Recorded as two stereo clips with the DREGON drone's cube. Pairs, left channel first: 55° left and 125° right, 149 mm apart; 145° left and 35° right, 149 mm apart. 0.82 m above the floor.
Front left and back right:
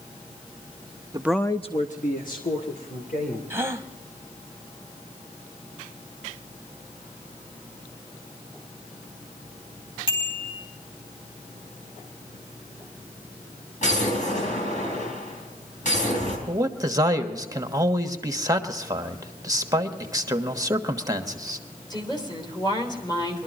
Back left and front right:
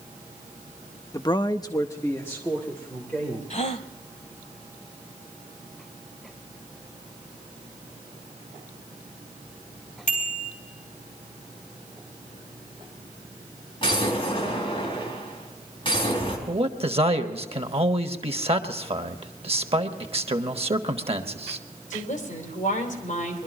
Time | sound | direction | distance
1.1 | a man speaking | 165° right | 0.5 m
3.5 | a gasp | 165° left | 0.9 m
10.1 | a bicycle bell | 110° left | 4 m
13.8 | an explosion | 90° left | 3.5 m
16.5 | a man speaking | 65° right | 1.2 m
21.9 | a woman speaking | 115° left | 3 m